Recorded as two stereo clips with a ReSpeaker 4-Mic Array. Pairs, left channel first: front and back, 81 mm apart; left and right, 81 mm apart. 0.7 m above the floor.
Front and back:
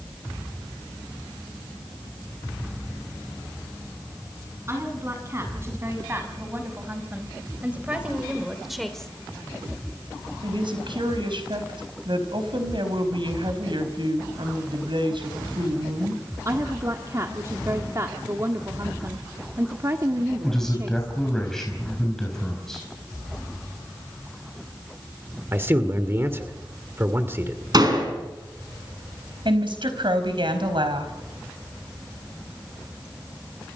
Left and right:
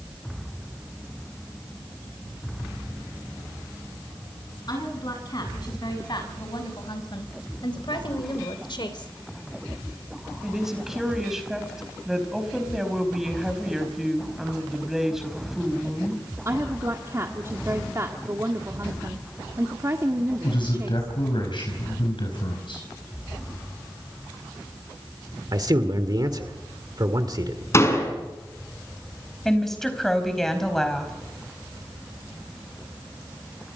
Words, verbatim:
I have a black cat which is very fat and a wonderful huntsman, and surprisingly nimble at the chase. It is a curious fact that often there will be a heavier dew under the blades of a full moon. I have a black cat which is very fat and a wonderful huntsman, and surprisingly nimble at the chase. It is a declaration of indifference. I soon learned the answer, for one seated. And Mister Crow began to laugh.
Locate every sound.
4.7 s a woman speaking: 125° left, 7.5 m; by 9.1 s 80° left, 2.5 m
10.4 s a woman speaking: 175° right, 4.5 m
16.4 s a woman speaking: 135° right, 1.6 m
20.4 s a man speaking: 85° left, 5 m
25.5 s a man speaking: 120° right, 2.0 m
27.7 s a door slam: 145° left, 5.5 m
29.4 s a woman speaking: 175° left, 4.5 m